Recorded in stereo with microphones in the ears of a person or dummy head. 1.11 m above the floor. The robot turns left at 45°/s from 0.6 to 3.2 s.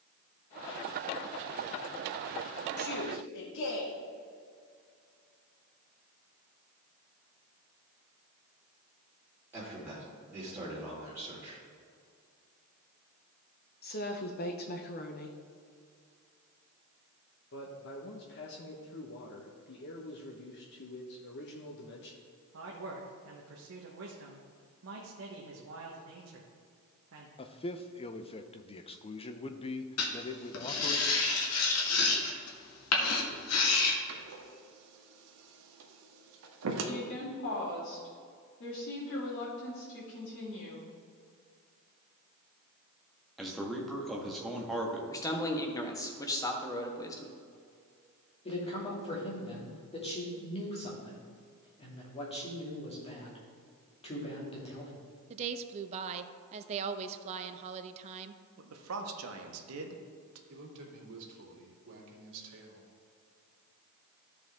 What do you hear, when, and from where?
2.8 s a man speaking: 50° left (ahead or behind), 1.6 m; by 3.9 s 65° left (ahead or behind), 1.6 m
9.5 s a man speaking: 15° right (ahead or behind), 3 m
13.8 s a woman speaking: 40° left (ahead or behind), 0.9 m
17.5 s a man speaking: 60° left (ahead or behind), 1.1 m
22.5 s a man speaking: 75° right (ahead or behind), 1.0 m
27.4 s a man speaking: 25° left (ahead or behind), 0.6 m
30.0 s writing: 80° left, 1.6 m
34.1 s a door slam: 85° right, 1.2 m
36.8 s a woman speaking: 60° left (ahead or behind), 2.5 m
43.4 s a man speaking: centre (ahead or behind), 1.5 m
45.1 s a man speaking: 20° left (ahead or behind), 1.3 m
48.5 s a man speaking: 30° left (ahead or behind), 2.5 m
55.3 s a woman speaking: 35° right (ahead or behind), 0.6 m
58.6 s a man speaking: 80° right, 1.3 m
60.5 s a man speaking: 60° right (ahead or behind), 2.5 m